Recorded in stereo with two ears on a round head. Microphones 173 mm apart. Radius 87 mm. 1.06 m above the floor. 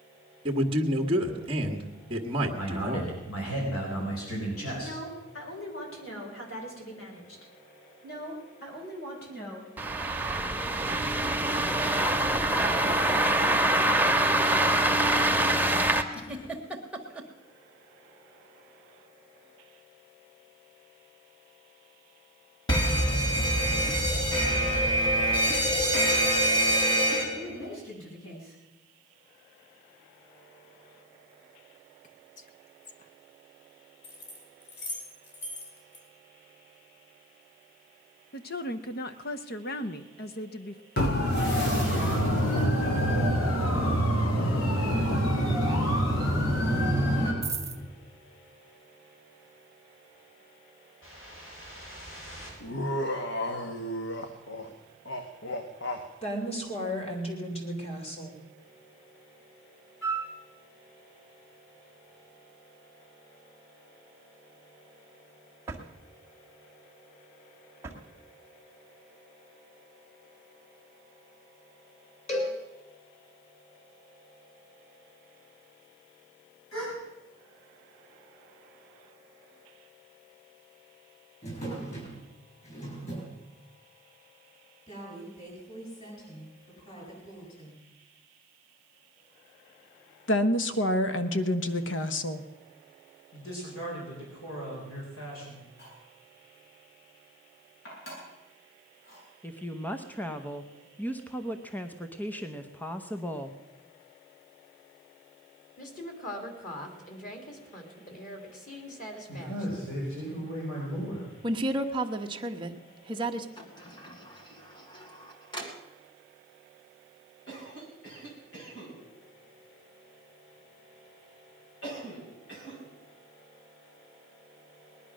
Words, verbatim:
It would do no good, and it might I do nodded, harm. My head bowed on my streaming chest. No, I only want to know how that is to be managed. No, I only want to know... The children could not cluster around me as they did before. Then the squire entered into the castle. Then the squire entered into the castle. He disregarded the decora of mere fashion. If you must travel, use public transportation if possible. Mister Micawber coughed and drank his punch with an air of exceeding satisfaction. Yes, they've taken away my lord. When Fyodor Pavlovich heard of it, his attitude...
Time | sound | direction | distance
0.5 | a man speaking | 30° right (ahead or behind) | 1.7 m
2.5 | a man speaking | 85° left | 4 m
4.8 | a woman speaking | 75° left (ahead or behind) | 4.5 m
8.0 | a woman speaking | 55° left (ahead or behind) | 5 m
9.8 | a bird | 10° right (ahead or behind) | 0.8 m
16.1 | a giggle | 5° right (ahead or behind) | 1.5 m
22.7 | a fire alarm | 25° left (ahead or behind) | 4 m
27.4 | a woman speaking | 80° left | 8.5 m
32.0 | whispering | 40° left (ahead or behind) | 1.2 m
34.0 | keys jangling | 60° left (ahead or behind) | 4 m
38.3 | a woman speaking | 55° left (ahead or behind) | 1.0 m
41.0 | a siren | 55° left (ahead or behind) | 3 m
47.4 | a dropped coin | 15° right (ahead or behind) | 1.0 m
51.0 | a whoosh | 80° left | 8.5 m
52.6 | laughter | 65° left (ahead or behind) | 1.2 m
56.2 | a woman speaking | 35° left (ahead or behind) | 3.5 m
60.0 | a flute | 75° left (ahead or behind) | 5 m
65.7 | a drawer | 15° right (ahead or behind) | 1.8 m
72.3 | a cowbell | 40° left (ahead or behind) | 3 m
76.7 | a gasp | 85° left | 8 m
81.4 | a drawer | 40° left (ahead or behind) | 6 m
84.9 | a woman speaking | 35° left (ahead or behind) | 8.5 m
90.3 | a woman speaking | 70° left (ahead or behind) | 1.1 m
93.3 | a man speaking | 85° left | 5 m
95.8 | cutlery clinking | 60° left (ahead or behind) | 9.5 m
99.4 | a woman speaking | 10° left (ahead or behind) | 0.8 m
105.8 | a woman speaking | 45° left (ahead or behind) | 3 m
109.3 | a man speaking | 80° left | 6 m
111.4 | a woman speaking | 25° right (ahead or behind) | 1.2 m
113.6 | a sliding door | 25° left (ahead or behind) | 2 m
117.5 | a cough | 65° left (ahead or behind) | 10 m